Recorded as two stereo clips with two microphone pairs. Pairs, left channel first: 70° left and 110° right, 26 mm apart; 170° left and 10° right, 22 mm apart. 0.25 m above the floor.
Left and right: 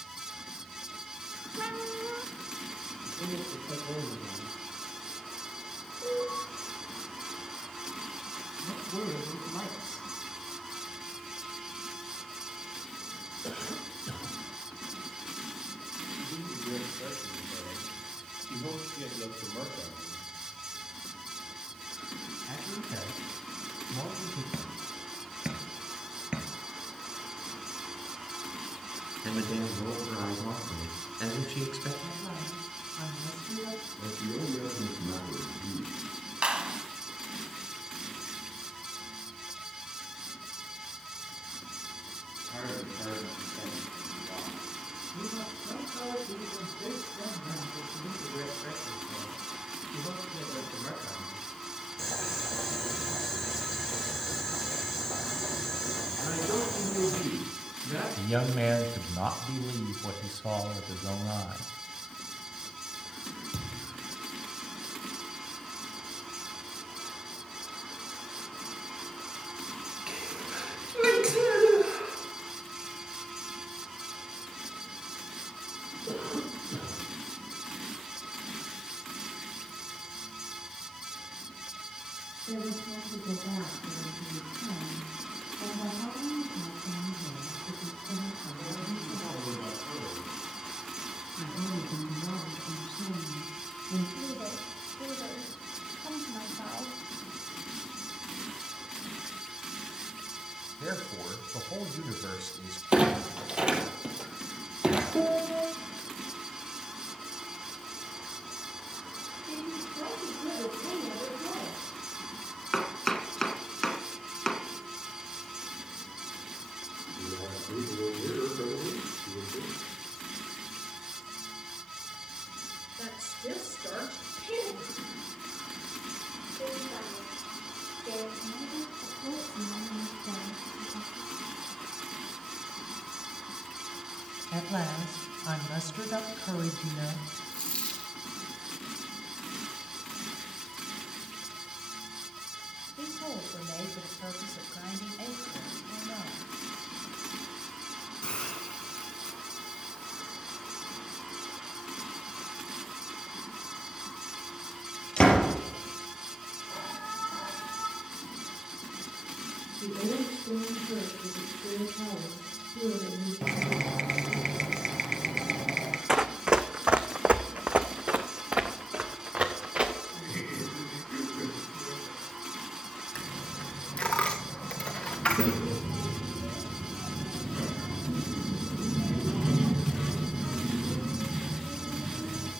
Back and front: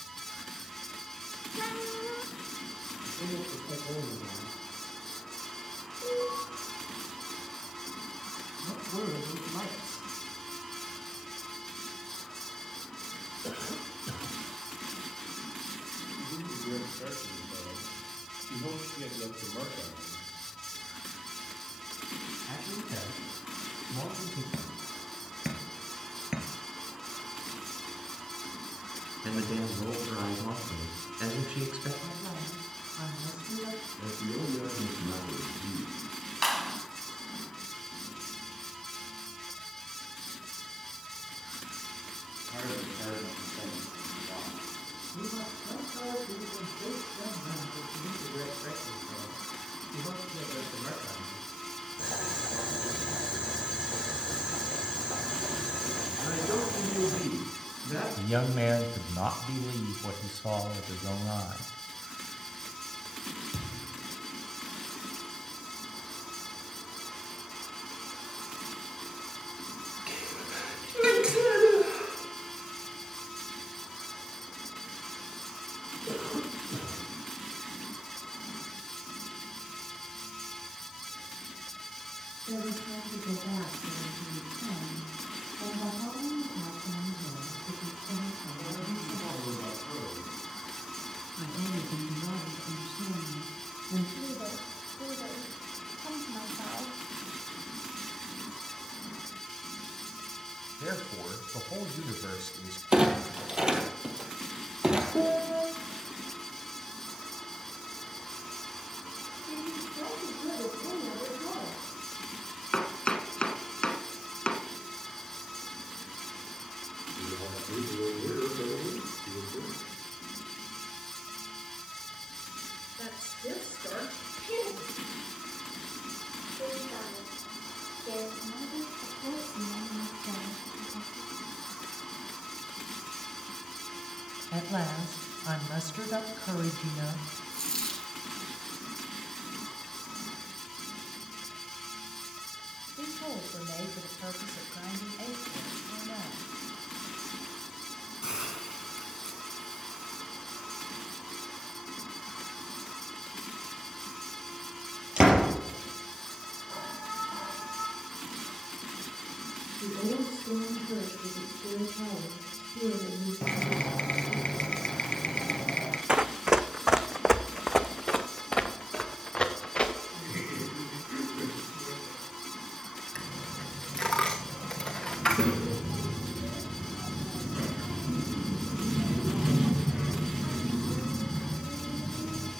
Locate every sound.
1.6 s a cat meowing: 110° right, 0.5 m
3.1 s a man speaking: 95° right, 5.5 m
6.0 s an alarm: 60° right, 6 m
8.6 s a man speaking: 30° left, 1.6 m
13.4 s a cough: 85° left, 1.5 m
16.2 s a man speaking: 135° right, 4 m
22.5 s a man speaking: 135° right, 1.9 m
24.5 s hammering: 65° right, 2.0 m
29.2 s a man speaking: 20° right, 2 m
32.0 s a woman speaking: straight ahead, 3 m
34.0 s a man speaking: 80° right, 3.5 m
36.4 s a clap: 100° right, 1.1 m
42.5 s a man speaking: 70° left, 5 m
45.1 s a man speaking: 45° right, 3.5 m
47.9 s a man speaking: 15° left, 3 m
52.0 s boiling: 5° right, 4 m
56.2 s a man speaking: 120° right, 3 m
58.2 s a man speaking: 115° left, 1.0 m
63.5 s a thud: 95° right, 2.5 m
70.1 s a sneeze: 55° right, 3.5 m
76.1 s a cough: 110° right, 6.5 m
82.5 s a woman speaking: 30° left, 5 m
88.5 s a man speaking: 175° left, 2.5 m
91.4 s a woman speaking: 75° left, 3 m
94.2 s a woman speaking: 95° right, 1.2 m
100.8 s a man speaking: 170° right, 1.2 m
102.9 s a clunk: 60° right, 1.8 m
105.2 s a piano: 175° right, 1.8 m
109.5 s a woman speaking: 135° right, 3 m
112.7 s chopping: 145° left, 1.4 m
117.2 s a man speaking: 65° left, 7 m
123.0 s a woman speaking: 165° right, 3 m
126.6 s a woman speaking: 10° right, 6.5 m
128.3 s a woman speaking: 45° left, 1.8 m
134.5 s a woman speaking: 20° left, 1.3 m
137.5 s a dropped coin: 110° left, 1.7 m
143.0 s a woman speaking: 45° left, 1.4 m
148.2 s a hiss: 45° left, 2.5 m
155.2 s a door slam: 30° left, 4 m
156.7 s an alarm: 40° left, 6.5 m
159.8 s a woman speaking: 70° right, 4.5 m
163.4 s typing on a keyboard: 175° right, 1.3 m
166.1 s running footsteps: 45° right, 0.8 m; by 169.9 s 145° right, 1.8 m
170.1 s laughter: 5° left, 4 m
173.2 s a dropped coin: 105° left, 1.7 m
175.2 s a child speaking: 55° right, 2.5 m